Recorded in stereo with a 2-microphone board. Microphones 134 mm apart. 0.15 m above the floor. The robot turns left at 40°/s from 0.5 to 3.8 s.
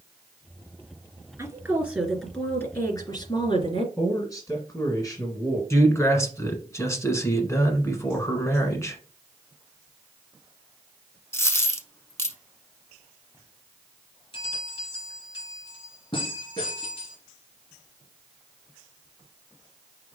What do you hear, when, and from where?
1.4 s a woman speaking: 155° right, 2.5 m; by 3.9 s 110° left, 2.5 m
4.0 s a man speaking: 25° left (ahead or behind), 1.8 m
5.7 s a man speaking: 20° left (ahead or behind), 1.2 m
11.3 s a dropped coin: 20° left (ahead or behind), 0.6 m
14.3 s a bell: 45° left (ahead or behind), 2.5 m